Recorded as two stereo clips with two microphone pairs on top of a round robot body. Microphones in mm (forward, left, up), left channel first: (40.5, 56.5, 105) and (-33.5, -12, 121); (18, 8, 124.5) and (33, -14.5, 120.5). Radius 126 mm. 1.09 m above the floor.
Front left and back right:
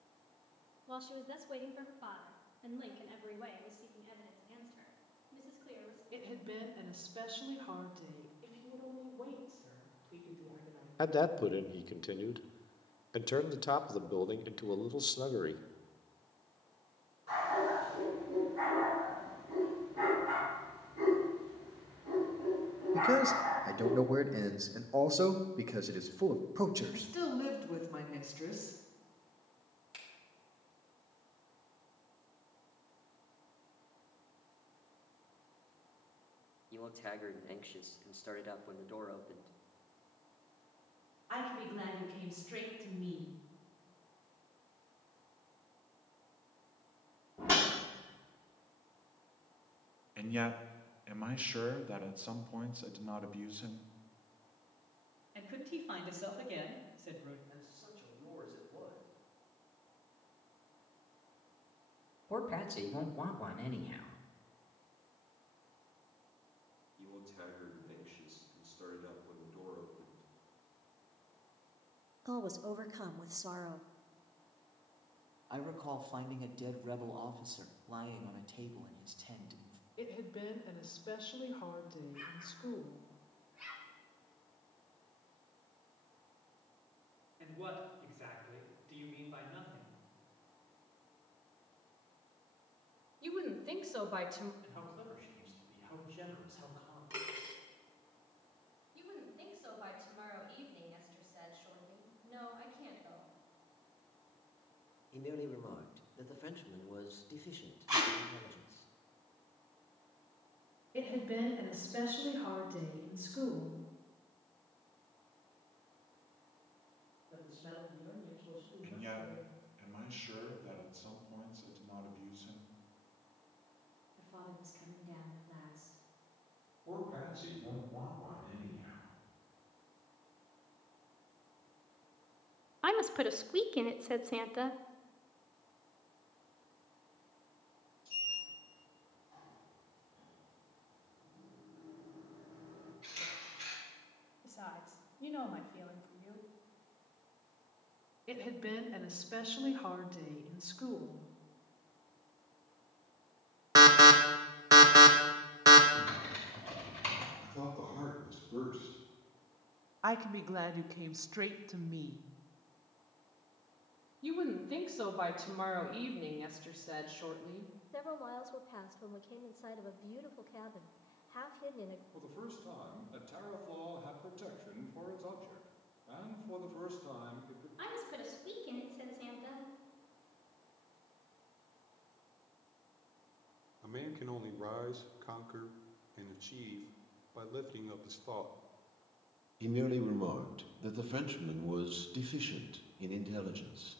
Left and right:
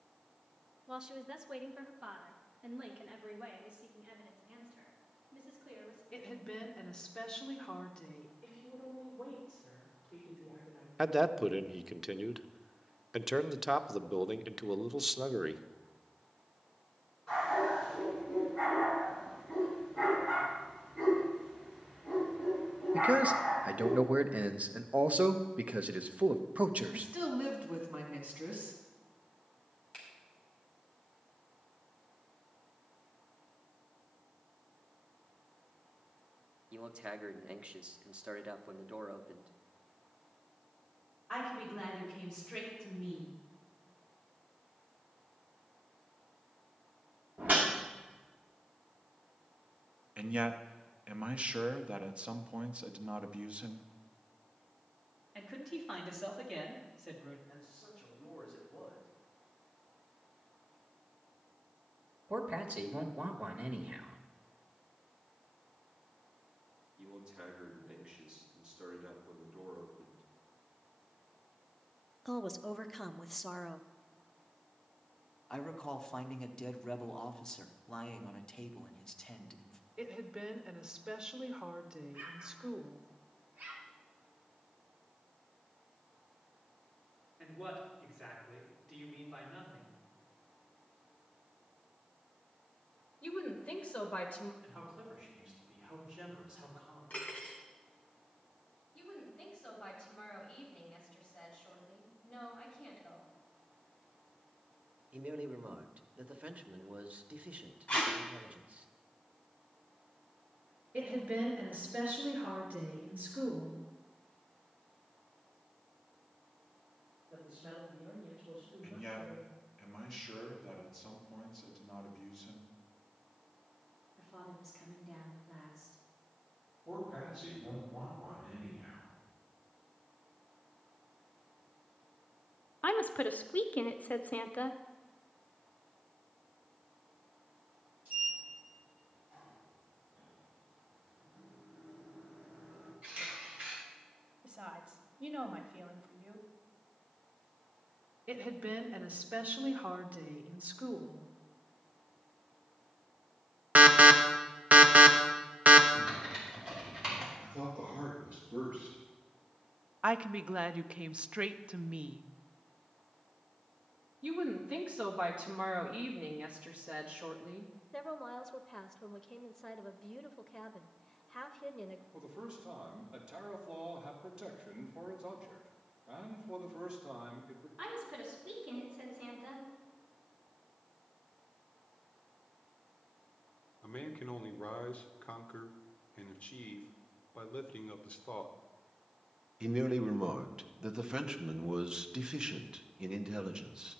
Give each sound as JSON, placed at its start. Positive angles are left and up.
{"t": 0.9, "sound": "a woman speaking", "azimuth_deg": -110, "distance_m": 0.9}
{"t": 6.1, "sound": "a woman speaking", "azimuth_deg": -170, "distance_m": 1.2}
{"t": 8.4, "sound": "a woman speaking", "azimuth_deg": -155, "distance_m": 4.0}
{"t": 11.0, "sound": "a man speaking", "azimuth_deg": 15, "distance_m": 0.6}
{"t": 17.3, "sound": "a dog barking", "azimuth_deg": -160, "distance_m": 5.5}
{"t": 22.9, "sound": "a man speaking", "azimuth_deg": -75, "distance_m": 0.8}
{"t": 26.9, "sound": "a woman speaking", "azimuth_deg": -70, "distance_m": 2.5}
{"t": 29.9, "sound": "a finger snap", "azimuth_deg": -165, "distance_m": 3.0}
{"t": 36.7, "sound": "a man speaking", "azimuth_deg": -25, "distance_m": 0.9}
{"t": 41.3, "sound": "a woman speaking", "azimuth_deg": -155, "distance_m": 5.5}
{"t": 47.4, "sound": "a whoosh", "azimuth_deg": -75, "distance_m": 1.5}
{"t": 50.2, "sound": "a man speaking", "azimuth_deg": -60, "distance_m": 0.9}
{"t": 55.4, "sound": "a man speaking", "azimuth_deg": -150, "distance_m": 1.7}
{"t": 57.5, "sound": "a man speaking", "azimuth_deg": -170, "distance_m": 3.5}
{"t": 62.3, "sound": "a man speaking", "azimuth_deg": -40, "distance_m": 1.1}
{"t": 67.0, "sound": "a man speaking", "azimuth_deg": -115, "distance_m": 2.5}
{"t": 72.2, "sound": "a woman speaking", "azimuth_deg": -135, "distance_m": 0.7}
{"t": 75.5, "sound": "a man speaking", "azimuth_deg": -170, "distance_m": 1.0}
{"t": 80.0, "sound": "a woman speaking", "azimuth_deg": 5, "distance_m": 0.9}
{"t": 82.1, "sound": "an explosion", "azimuth_deg": -55, "distance_m": 1.8}
{"t": 87.4, "sound": "a man speaking", "azimuth_deg": -140, "distance_m": 4.0}
{"t": 93.2, "sound": "a woman speaking", "azimuth_deg": 170, "distance_m": 1.1}
{"t": 94.6, "sound": "a man speaking", "azimuth_deg": -125, "distance_m": 4.0}
{"t": 97.1, "sound": "cutlery clinking", "azimuth_deg": 170, "distance_m": 2.0}
{"t": 98.9, "sound": "a woman speaking", "azimuth_deg": -175, "distance_m": 3.5}
{"t": 105.1, "sound": "a man speaking", "azimuth_deg": -25, "distance_m": 1.0}
{"t": 107.9, "sound": "tape being pulled", "azimuth_deg": 170, "distance_m": 1.9}
{"t": 110.9, "sound": "a woman speaking", "azimuth_deg": -70, "distance_m": 3.0}
{"t": 117.3, "sound": "a woman speaking", "azimuth_deg": -95, "distance_m": 3.0}
{"t": 118.8, "sound": "a man speaking", "azimuth_deg": -150, "distance_m": 2.0}
{"t": 124.2, "sound": "a woman speaking", "azimuth_deg": -155, "distance_m": 1.8}
{"t": 126.8, "sound": "a man speaking", "azimuth_deg": -130, "distance_m": 4.5}
{"t": 132.8, "sound": "a woman speaking", "azimuth_deg": 140, "distance_m": 0.5}
{"t": 138.1, "sound": "a sliding door", "azimuth_deg": -95, "distance_m": 5.0}
{"t": 143.0, "sound": "a camera shutter", "azimuth_deg": -110, "distance_m": 4.0}
{"t": 144.4, "sound": "a woman speaking", "azimuth_deg": -20, "distance_m": 1.1}
{"t": 148.3, "sound": "a woman speaking", "azimuth_deg": -55, "distance_m": 1.2}
{"t": 153.8, "sound": "an alarm", "azimuth_deg": -80, "distance_m": 0.9}
{"t": 155.9, "sound": "typing on a keyboard", "azimuth_deg": -130, "distance_m": 3.5}
{"t": 157.4, "sound": "a man speaking", "azimuth_deg": -85, "distance_m": 6.0}
{"t": 160.0, "sound": "a woman speaking", "azimuth_deg": -80, "distance_m": 0.6}
{"t": 164.2, "sound": "a woman speaking", "azimuth_deg": -100, "distance_m": 1.8}
{"t": 167.9, "sound": "a woman speaking", "azimuth_deg": 50, "distance_m": 0.7}
{"t": 172.1, "sound": "a man speaking", "azimuth_deg": -110, "distance_m": 2.5}
{"t": 177.8, "sound": "a woman speaking", "azimuth_deg": -105, "distance_m": 4.0}
{"t": 183.8, "sound": "a man speaking", "azimuth_deg": 170, "distance_m": 0.7}
{"t": 189.6, "sound": "a man speaking", "azimuth_deg": -110, "distance_m": 0.8}